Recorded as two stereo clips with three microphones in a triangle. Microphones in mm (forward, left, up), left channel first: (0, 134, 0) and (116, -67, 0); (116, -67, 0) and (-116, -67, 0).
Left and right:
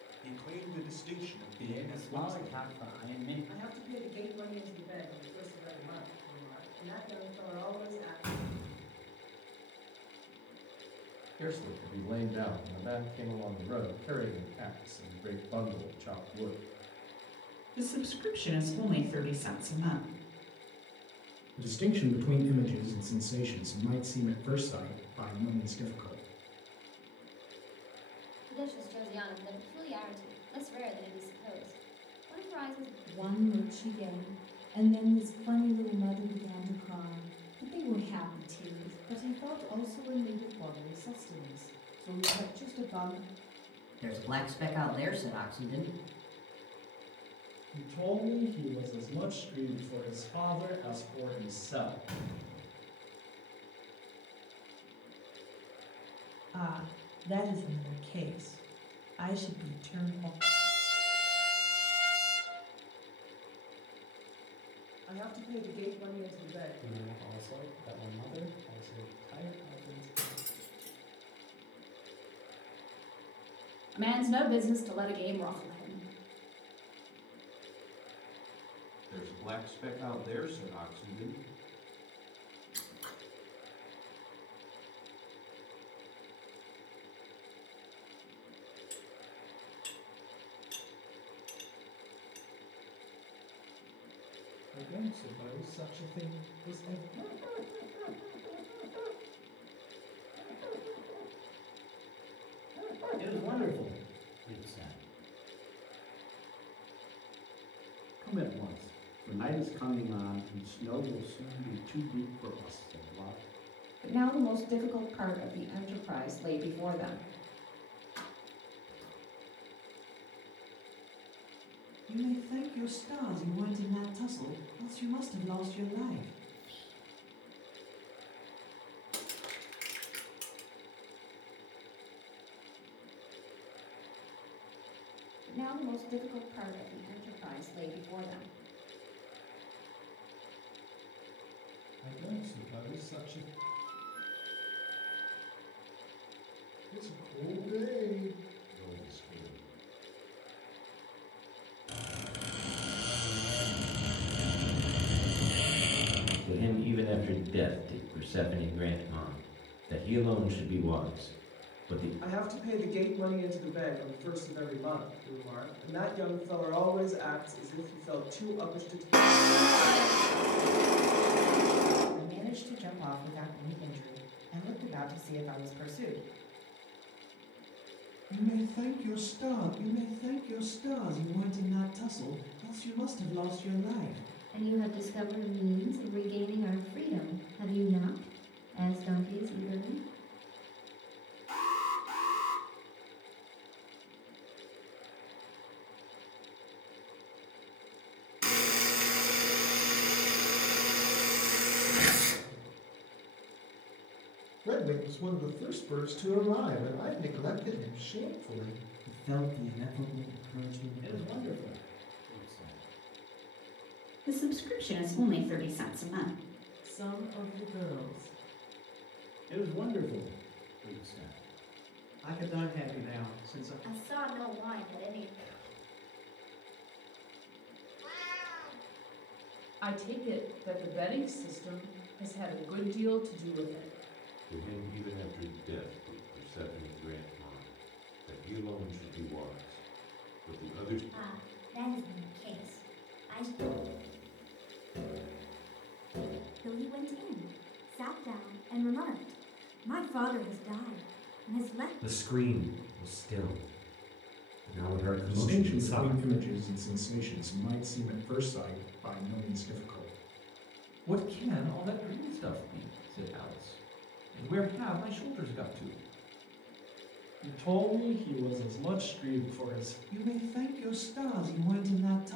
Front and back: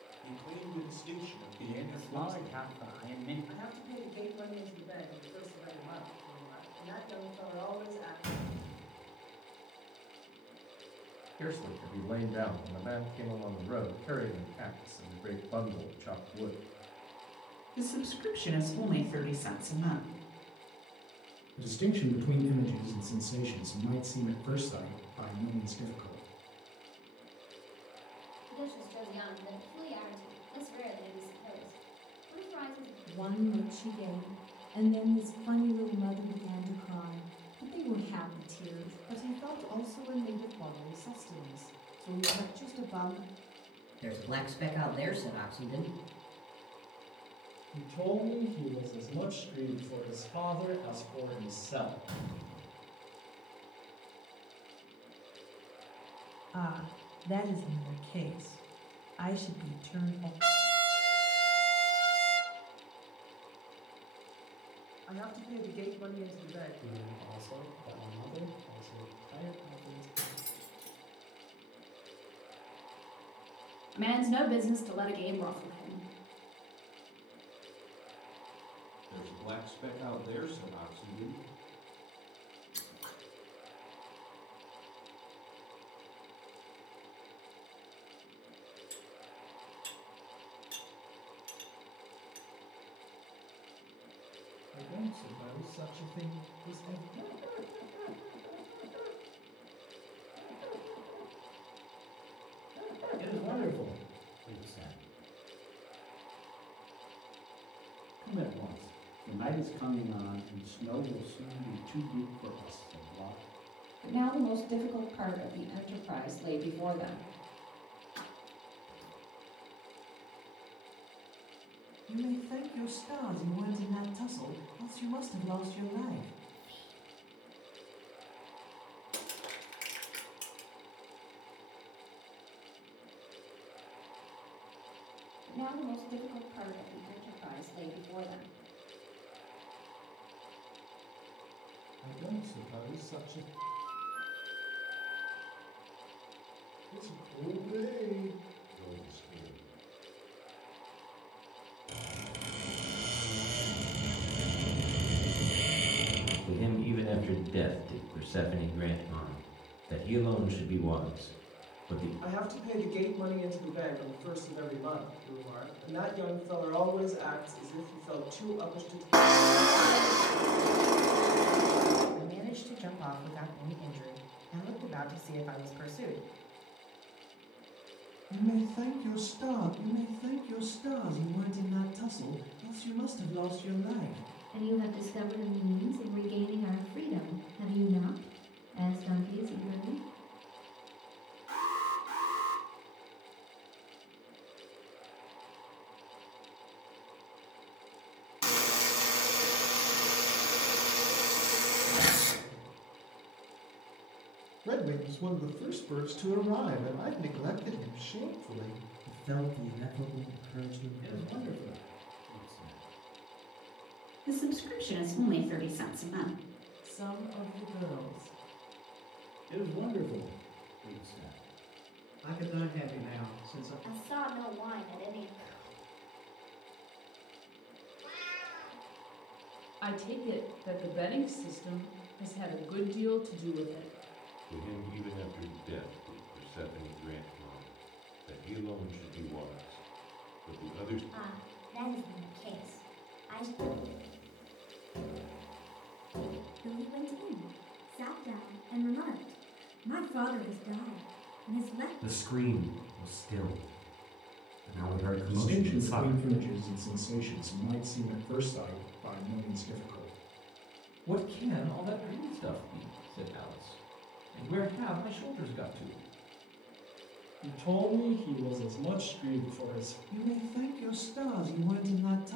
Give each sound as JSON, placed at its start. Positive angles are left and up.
{"t": 0.2, "sound": "a man speaking", "azimuth_deg": 35, "distance_m": 1.0}
{"t": 1.6, "sound": "a man speaking", "azimuth_deg": 110, "distance_m": 0.9}
{"t": 3.5, "sound": "a woman speaking", "azimuth_deg": -60, "distance_m": 1.4}
{"t": 8.2, "sound": "a gunshot", "azimuth_deg": -160, "distance_m": 0.9}
{"t": 11.4, "sound": "a man speaking", "azimuth_deg": -65, "distance_m": 1.0}
{"t": 17.8, "sound": "a woman speaking", "azimuth_deg": -25, "distance_m": 2.0}
{"t": 21.6, "sound": "a man speaking", "azimuth_deg": -5, "distance_m": 2.0}
{"t": 28.5, "sound": "a woman speaking", "azimuth_deg": 30, "distance_m": 1.2}
{"t": 33.1, "sound": "a woman speaking", "azimuth_deg": -40, "distance_m": 1.2}
{"t": 39.1, "sound": "a woman speaking", "azimuth_deg": -90, "distance_m": 1.3}
{"t": 42.2, "sound": "a camera shutter", "azimuth_deg": 170, "distance_m": 1.7}
{"t": 44.0, "sound": "a man speaking", "azimuth_deg": 20, "distance_m": 2.5}
{"t": 47.7, "sound": "a man speaking", "azimuth_deg": -30, "distance_m": 1.6}
{"t": 52.1, "sound": "a gunshot", "azimuth_deg": -140, "distance_m": 1.0}
{"t": 56.5, "sound": "a woman speaking", "azimuth_deg": -75, "distance_m": 1.0}
{"t": 60.4, "sound": "a trumpet", "azimuth_deg": 180, "distance_m": 2.5}
{"t": 65.1, "sound": "a woman speaking", "azimuth_deg": -80, "distance_m": 1.2}
{"t": 66.8, "sound": "a man speaking", "azimuth_deg": -170, "distance_m": 1.3}
{"t": 70.2, "sound": "cutlery clinking", "azimuth_deg": 20, "distance_m": 1.7}
{"t": 74.0, "sound": "a woman speaking", "azimuth_deg": -15, "distance_m": 1.3}
{"t": 79.1, "sound": "a man speaking", "azimuth_deg": -140, "distance_m": 1.7}
{"t": 82.7, "sound": "scissors", "azimuth_deg": -55, "distance_m": 0.7}
{"t": 88.9, "sound": "cutlery clinking", "azimuth_deg": -155, "distance_m": 1.8}
{"t": 94.7, "sound": "a man speaking", "azimuth_deg": 165, "distance_m": 1.9}
{"t": 97.2, "sound": "a squeak", "azimuth_deg": -135, "distance_m": 2.0}
{"t": 103.2, "sound": "a man speaking", "azimuth_deg": 55, "distance_m": 1.0}
{"t": 108.2, "sound": "a man speaking", "azimuth_deg": -130, "distance_m": 2.5}
{"t": 114.0, "sound": "a woman speaking", "azimuth_deg": -130, "distance_m": 1.6}
{"t": 118.2, "sound": "keys jangling", "azimuth_deg": -165, "distance_m": 2.5}
{"t": 122.1, "sound": "a man speaking", "azimuth_deg": -105, "distance_m": 1.7}
{"t": 126.5, "sound": "whispering", "azimuth_deg": -145, "distance_m": 1.6}
{"t": 129.1, "sound": "crushing", "azimuth_deg": -30, "distance_m": 1.2}
{"t": 135.5, "sound": "a woman speaking", "azimuth_deg": -130, "distance_m": 1.7}
{"t": 142.0, "sound": "a man speaking", "azimuth_deg": 115, "distance_m": 1.1}
{"t": 143.6, "sound": "a flute", "azimuth_deg": -95, "distance_m": 0.7}
{"t": 146.9, "sound": "a man speaking", "azimuth_deg": 175, "distance_m": 1.9}
{"t": 151.9, "sound": "a squeak", "azimuth_deg": 130, "distance_m": 0.7}
{"t": 156.5, "sound": "a man speaking", "azimuth_deg": -80, "distance_m": 1.1}
{"t": 162.2, "sound": "a woman speaking", "azimuth_deg": 180, "distance_m": 1.7}
{"t": 169.1, "sound": "a drill", "azimuth_deg": -105, "distance_m": 1.1}
{"t": 172.2, "sound": "a man speaking", "azimuth_deg": -85, "distance_m": 1.1}
{"t": 178.3, "sound": "a man speaking", "azimuth_deg": 120, "distance_m": 1.3}
{"t": 179.8, "sound": "a man speaking", "azimuth_deg": 170, "distance_m": 2.0}
{"t": 184.5, "sound": "a woman speaking", "azimuth_deg": -155, "distance_m": 1.3}
{"t": 191.5, "sound": "an alarm", "azimuth_deg": -5, "distance_m": 1.7}
{"t": 198.4, "sound": "a buzzer", "azimuth_deg": -65, "distance_m": 0.7}
{"t": 204.7, "sound": "a man speaking", "azimuth_deg": 155, "distance_m": 1.6}
{"t": 209.1, "sound": "a man speaking", "azimuth_deg": -175, "distance_m": 2.5}
{"t": 211.0, "sound": "a man speaking", "azimuth_deg": -170, "distance_m": 2.5}
{"t": 214.3, "sound": "a woman speaking", "azimuth_deg": -145, "distance_m": 2.0}
{"t": 216.8, "sound": "a woman speaking", "azimuth_deg": 70, "distance_m": 1.3}
{"t": 219.5, "sound": "a man speaking", "azimuth_deg": -145, "distance_m": 1.8}
{"t": 222.2, "sound": "a man speaking", "azimuth_deg": -170, "distance_m": 2.5}
{"t": 223.8, "sound": "a woman speaking", "azimuth_deg": -50, "distance_m": 1.3}
{"t": 225.4, "sound": "whispering", "azimuth_deg": 125, "distance_m": 1.1}
{"t": 228.0, "sound": "a cat meowing", "azimuth_deg": 45, "distance_m": 1.1}
{"t": 229.8, "sound": "a woman speaking", "azimuth_deg": -5, "distance_m": 1.1}
{"t": 234.5, "sound": "a man speaking", "azimuth_deg": 75, "distance_m": 0.9}
{"t": 241.1, "sound": "a woman speaking", "azimuth_deg": -85, "distance_m": 1.6}
{"t": 243.6, "sound": "tapping", "azimuth_deg": -70, "distance_m": 1.2}
{"t": 246.6, "sound": "a woman speaking", "azimuth_deg": -150, "distance_m": 1.4}
{"t": 252.0, "sound": "a man speaking", "azimuth_deg": 100, "distance_m": 1.4}
{"t": 255.2, "sound": "a man speaking", "azimuth_deg": -135, "distance_m": 2.0}
{"t": 261.1, "sound": "a man speaking", "azimuth_deg": -135, "distance_m": 2.0}
{"t": 267.4, "sound": "a man speaking", "azimuth_deg": -160, "distance_m": 1.2}
{"t": 270.1, "sound": "a man speaking", "azimuth_deg": -145, "distance_m": 1.7}